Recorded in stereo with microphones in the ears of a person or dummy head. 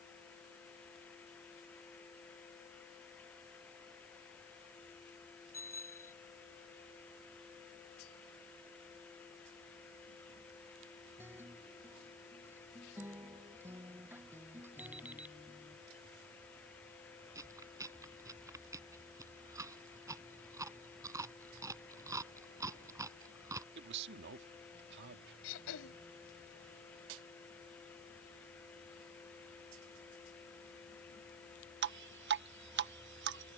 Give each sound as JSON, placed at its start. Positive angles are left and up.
{"t": 5.5, "sound": "a bicycle bell", "side_deg": 15}
{"t": 11.2, "sound": "a guitar", "side_deg": -15}
{"t": 14.8, "sound": "an alarm clock", "side_deg": -10}
{"t": 17.4, "sound": "chewing", "side_deg": -20}
{"t": 23.8, "sound": "a man speaking", "side_deg": -60}
{"t": 25.4, "sound": "throat clearing", "side_deg": 75}
{"t": 31.8, "sound": "dripping", "side_deg": -55}